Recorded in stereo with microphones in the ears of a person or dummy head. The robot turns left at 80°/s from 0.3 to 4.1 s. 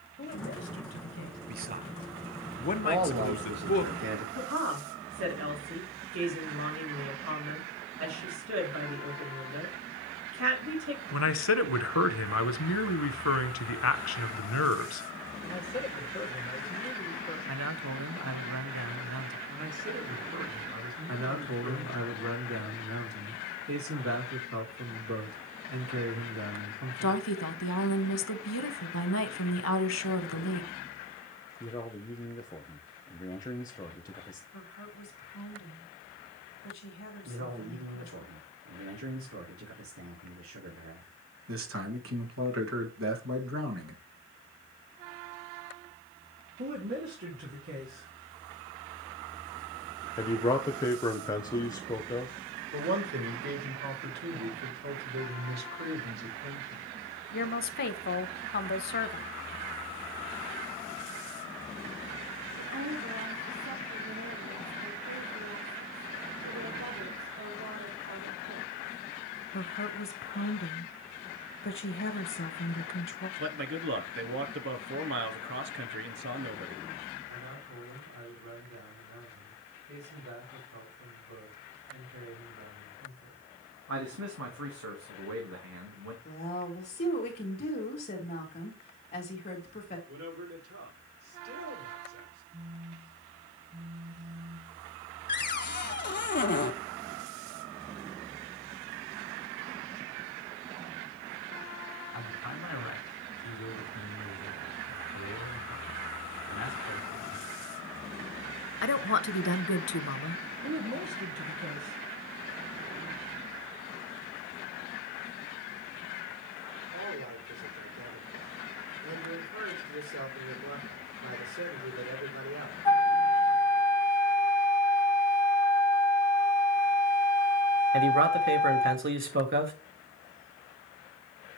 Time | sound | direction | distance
0.2 | a woman speaking | 145° left | 1.5 m
1.5 | a man speaking | 55° right (ahead or behind) | 0.7 m
2.8 | a man speaking | 20° right | 1.5 m
4.3 | a woman speaking | 85° right | 3 m
11.1 | a man speaking | 80° left | 0.6 m
15.4 | a man speaking | 25° left (ahead or behind) | 2 m
17.5 | a man speaking | 85° right | 0.7 m
19.5 | a man speaking | 55° right (ahead or behind) | 2.0 m
21.1 | a man speaking | 75° right (ahead or behind) | 2.5 m
27.0 | a woman speaking | 70° left (ahead or behind) | 0.9 m
31.6 | a man speaking | 20° left (ahead or behind) | 1.0 m
34.5 | a woman speaking | 70° left (ahead or behind) | 2 m
37.2 | a man speaking | 80° right | 3.5 m
41.5 | a man speaking | 70° right (ahead or behind) | 1.8 m
46.6 | a woman speaking | 50° right (ahead or behind) | 2 m
50.2 | a man speaking | 20° left (ahead or behind) | 0.9 m
52.7 | a man speaking | 65° right (ahead or behind) | 3 m
57.3 | a woman speaking | 50° left (ahead or behind) | 0.7 m
62.6 | a woman speaking | 80° right | 4 m
69.5 | a woman speaking | 45° left (ahead or behind) | 0.6 m
73.4 | a man speaking | 60° right (ahead or behind) | 0.8 m
77.3 | a man speaking | 75° right (ahead or behind) | 5.5 m
83.9 | a man speaking | 80° right | 1.4 m
86.2 | a woman speaking | 40° left (ahead or behind) | 2.5 m
90.1 | a man speaking | 75° right (ahead or behind) | 4.5 m
92.5 | a phone buzzing | 20° right (ahead or behind) | 0.8 m
95.3 | a cupboard door | 40° left (ahead or behind) | 0.6 m
102.1 | a man speaking | 80° left | 2 m
108.8 | a woman speaking | 60° left (ahead or behind) | 0.5 m
110.6 | a woman speaking | 80° right | 1.6 m
116.9 | a man speaking | 80° right | 4.5 m
122.8 | a flute | 15° left (ahead or behind) | 0.5 m
127.9 | a man speaking | 45° right (ahead or behind) | 1.2 m